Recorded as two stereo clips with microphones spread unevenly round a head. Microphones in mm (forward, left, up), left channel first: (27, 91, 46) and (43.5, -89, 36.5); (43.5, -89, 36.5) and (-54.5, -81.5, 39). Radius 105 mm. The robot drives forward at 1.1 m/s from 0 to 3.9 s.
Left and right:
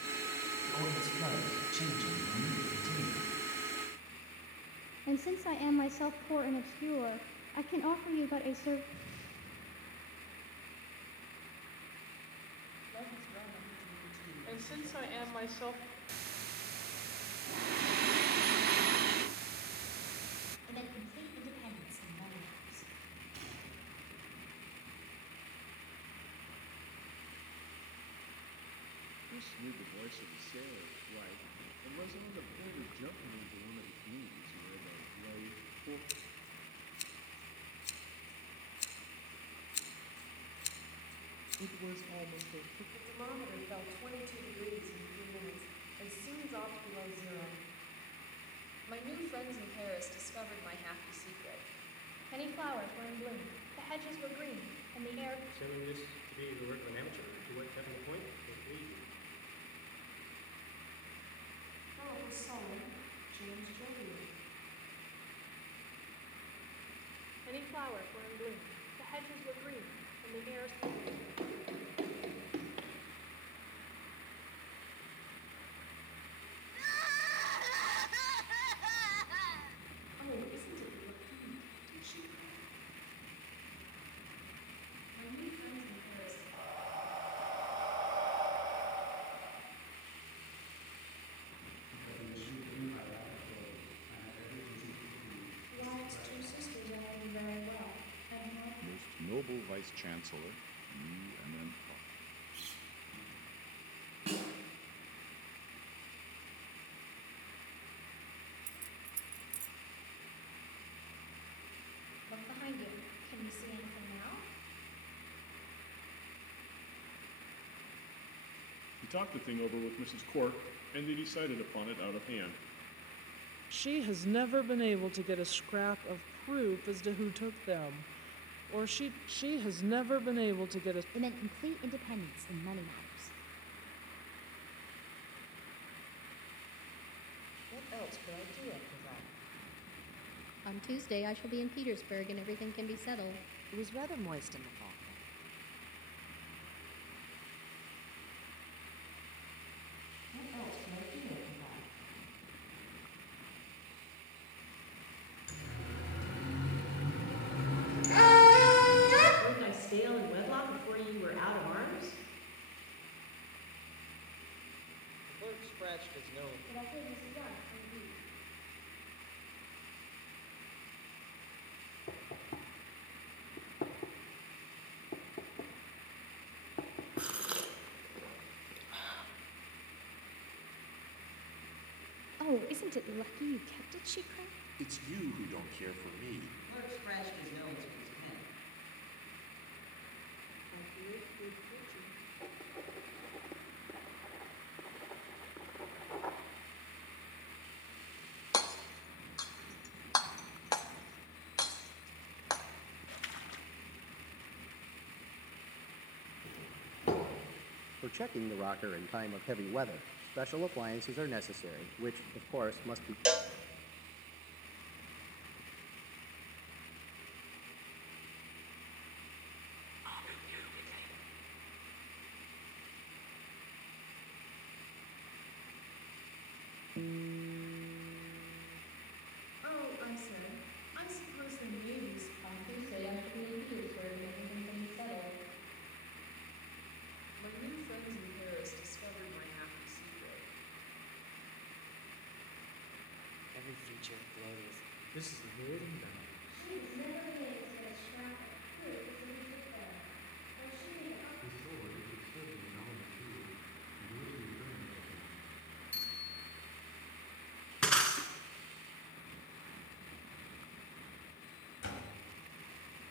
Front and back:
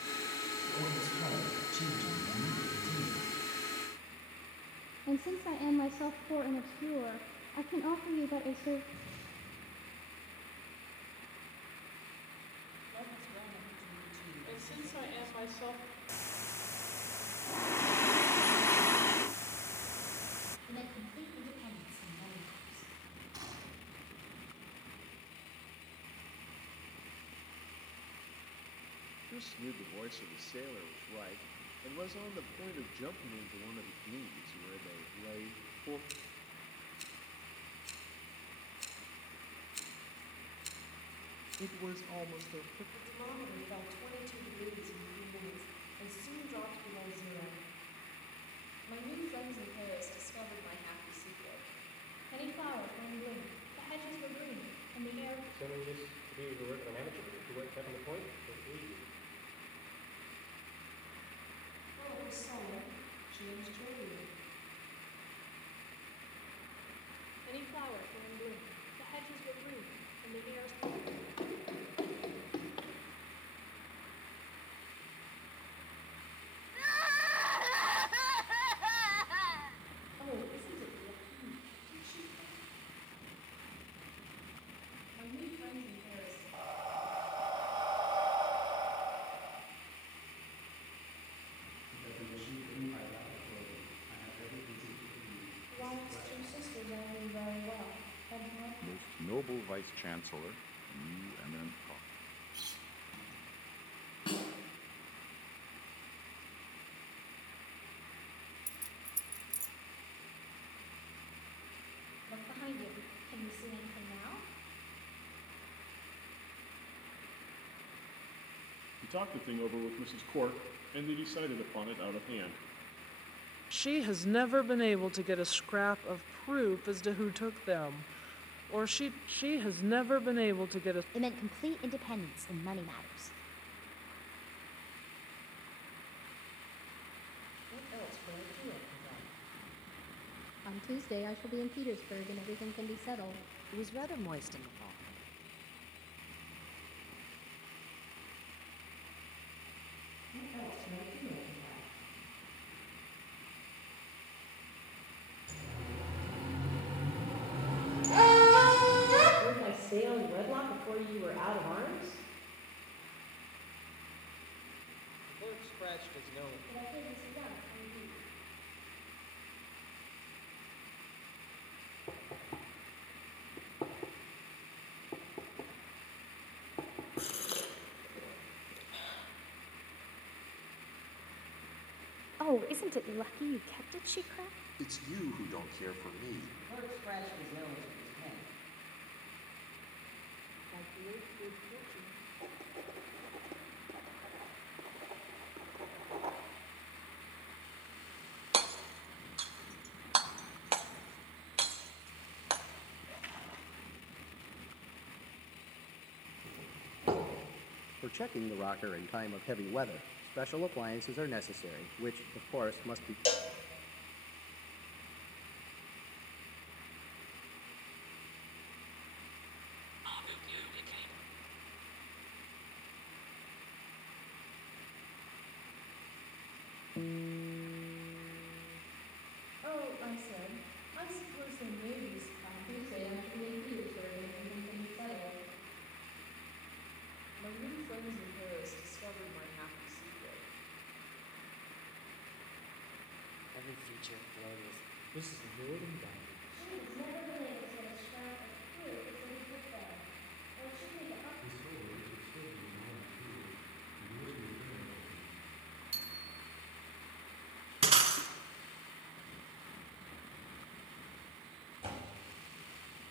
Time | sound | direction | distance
0.7 | a man speaking | straight ahead | 8.5 m
5.1 | a woman speaking | 40° left | 0.9 m
8.9 | an explosion | 145° left | 3.5 m
12.9 | a woman speaking | 165° left | 5 m
14.5 | a woman speaking | 10° left | 4 m
16.1 | breathing | 65° right | 0.5 m
20.7 | a woman speaking | 40° left | 6 m
23.3 | a gunshot | 145° right | 3 m
29.3 | a man speaking | 95° right | 1.4 m
36.1 | scissors | 85° left | 2.5 m
41.6 | a woman speaking | 130° right | 1.5 m
42.9 | a woman speaking | 5° right | 6.5 m
48.8 | a woman speaking | 5° left | 5.5 m
52.3 | a woman speaking | straight ahead | 4.5 m
55.5 | a man speaking | 90° left | 3 m
62.0 | a woman speaking | 5° right | 9 m
67.5 | a woman speaking | 5° right | 3 m
70.8 | running footsteps | 25° right | 5.5 m
76.8 | crying | 110° right | 0.7 m
80.2 | a woman speaking | 115° left | 5 m
85.1 | a woman speaking | 85° left | 8.5 m
86.5 | breathing | 155° right | 3 m
91.9 | a man speaking | 70° left | 9 m
95.7 | a woman speaking | 70° left | 4.5 m
98.8 | a man speaking | 70° right | 0.8 m
102.5 | a squeak | 145° right | 3.5 m
104.3 | a snare drum | 30° right | 7.5 m
108.7 | keys jangling | 135° right | 0.8 m
112.3 | a woman speaking | 50° left | 4.5 m
119.0 | a man speaking | 140° left | 1.1 m
123.7 | a woman speaking | 100° right | 0.5 m
129.3 | a woman speaking | 120° right | 0.5 m
131.1 | a woman speaking | 90° right | 0.6 m
137.7 | a woman speaking | 30° left | 4 m
140.7 | a woman speaking | 55° left | 1.0 m
143.7 | a woman speaking | 30° right | 0.7 m
150.3 | a woman speaking | 35° left | 7.5 m
155.5 | a siren | 120° left | 5.5 m
159.4 | a woman speaking | 105° left | 3.5 m
165.3 | a man speaking | 25° right | 3 m
166.7 | a woman speaking | 160° left | 6.5 m
172.1 | knocking | 55° left | 1.6 m
177.2 | a gasp | straight ahead | 3.5 m
182.4 | a woman speaking | 115° right | 1.4 m
184.8 | a man speaking | 45° right | 2.5 m
186.6 | a man speaking | 105° left | 6.5 m
190.7 | a woman speaking | 130° left | 3.5 m
192.4 | writing | straight behind | 2.5 m
198.5 | hammering | 165° left | 1.3 m
203.1 | a splash | 100° left | 2.0 m
206.4 | a doorbell | 150° left | 3.5 m
208.0 | a man speaking | 30° right | 0.8 m
213.2 | a cowbell | straight ahead | 1.9 m
220.1 | whispering | 160° right | 2.5 m
227.0 | a guitar | 55° right | 0.5 m
229.6 | a woman speaking | 120° left | 4 m
232.4 | a woman speaking | 40° left | 6.5 m
237.4 | a woman speaking | 60° left | 4.5 m
243.5 | a man speaking | 30° right | 3 m
245.1 | a man speaking | 135° left | 2.5 m
246.5 | a woman speaking | 65° left | 7 m
251.4 | a man speaking | straight behind | 7.5 m
255.9 | a bicycle bell | 175° left | 7.5 m
257.8 | breaking glass | straight behind | 3.5 m
261.8 | a door slam | 120° left | 5 m